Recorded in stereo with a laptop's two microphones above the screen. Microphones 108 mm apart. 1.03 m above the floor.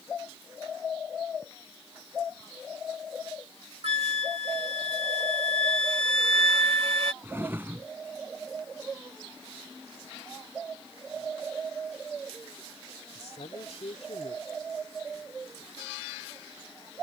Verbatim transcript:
seven two two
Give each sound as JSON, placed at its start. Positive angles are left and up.
{"t": 3.8, "sound": "a flute", "side_deg": -65}
{"t": 7.2, "sound": "a drawer", "side_deg": -20}
{"t": 13.2, "sound": "a man speaking", "side_deg": 70}